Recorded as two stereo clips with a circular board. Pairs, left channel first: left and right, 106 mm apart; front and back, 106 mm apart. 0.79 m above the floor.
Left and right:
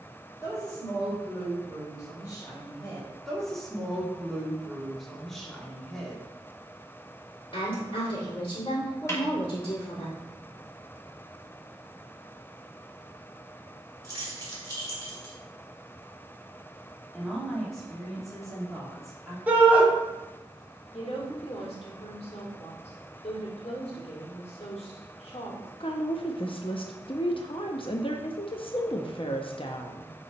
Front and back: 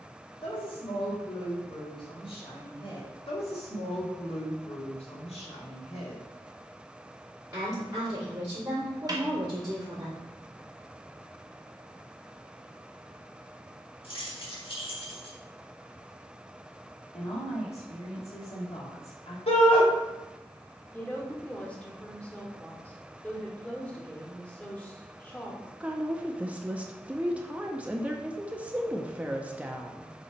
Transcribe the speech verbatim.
There was a small blue bruise on his shiny head. There was a small blue bruise on his shiny head. And after enriching them, what more would you do for them? In all my experiences and thoughts, I... He'd opened the oyster for himself once, though he'd closed it when he was so shocked. I've gone over this list three times, and there isn't a single Ferris down.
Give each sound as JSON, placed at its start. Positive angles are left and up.
{"t": 0.4, "sound": "a woman speaking", "azimuth_deg": 15, "distance_m": 2.0}
{"t": 3.3, "sound": "a woman speaking", "azimuth_deg": 0, "distance_m": 1.8}
{"t": 7.5, "sound": "a woman speaking", "azimuth_deg": 125, "distance_m": 3.0}
{"t": 9.1, "sound": "a snare drum", "azimuth_deg": 140, "distance_m": 1.4}
{"t": 14.0, "sound": "keys jangling", "azimuth_deg": -35, "distance_m": 3.5}
{"t": 17.1, "sound": "a woman speaking", "azimuth_deg": 0, "distance_m": 1.8}
{"t": 19.5, "sound": "a shout", "azimuth_deg": -15, "distance_m": 1.9}
{"t": 20.9, "sound": "a woman speaking", "azimuth_deg": 75, "distance_m": 1.8}
{"t": 25.8, "sound": "a woman speaking", "azimuth_deg": 105, "distance_m": 0.6}